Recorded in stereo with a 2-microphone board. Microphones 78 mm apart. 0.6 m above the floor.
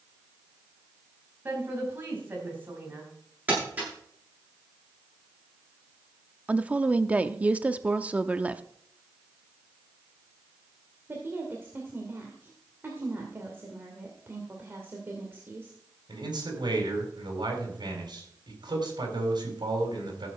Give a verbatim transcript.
"Then for the police," said Miss Selina. On the following day Eustace Borlsover left. "But Edith expects me back. I cannot go," said Margaret, thankful to have so good an excuse. An instant later, and the light had vanished, eclipsed by those who followed in the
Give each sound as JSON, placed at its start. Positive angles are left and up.
{"t": 1.4, "sound": "a woman speaking", "side_deg": -25, "distance_m": 4.5}
{"t": 3.5, "sound": "crumpling", "side_deg": -20, "distance_m": 10.0}
{"t": 6.5, "sound": "a woman speaking", "side_deg": -20, "distance_m": 0.7}
{"t": 11.1, "sound": "a woman speaking", "side_deg": -25, "distance_m": 2.0}
{"t": 16.1, "sound": "a man speaking", "side_deg": -60, "distance_m": 4.5}